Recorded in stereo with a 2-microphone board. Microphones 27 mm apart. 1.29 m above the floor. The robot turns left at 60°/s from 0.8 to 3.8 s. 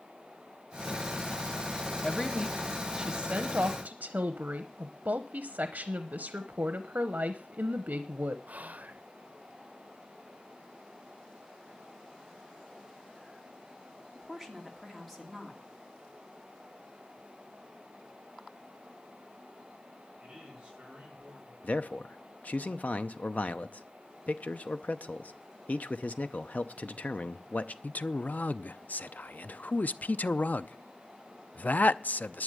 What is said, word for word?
Every week, she sent off to Tilbury a bulky section of this report of her life in the big woods. A portion of it perhaps did not. It is very important. Therefore, choosing vines or violets, pictures or pretzels, each with his nickel helps to determine what... Peter Rugg, said I, and who is Peter Rugg? That, said the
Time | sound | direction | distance
2.0 | a woman speaking | 15° left | 0.8 m
8.5 | whispering | 65° right (ahead or behind) | 0.7 m
14.2 | a woman speaking | centre (ahead or behind) | 3 m
20.2 | a man speaking | 20° right (ahead or behind) | 8 m
21.6 | a man speaking | 60° left (ahead or behind) | 0.8 m
27.8 | a man speaking | 70° left (ahead or behind) | 0.5 m